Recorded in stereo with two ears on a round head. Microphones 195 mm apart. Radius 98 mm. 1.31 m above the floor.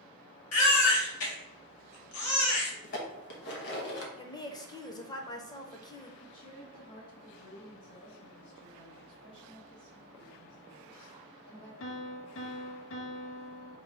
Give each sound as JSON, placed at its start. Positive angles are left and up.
{"t": 0.5, "sound": "a baby crying", "side_deg": 75, "distance_m": 1.4}
{"t": 2.8, "sound": "dishes clattering", "side_deg": 50, "distance_m": 0.9}
{"t": 4.2, "sound": "a woman speaking", "side_deg": 20, "distance_m": 0.6}
{"t": 6.2, "sound": "a woman speaking", "side_deg": 55, "distance_m": 2.0}
{"t": 11.8, "sound": "a piano", "side_deg": 60, "distance_m": 0.8}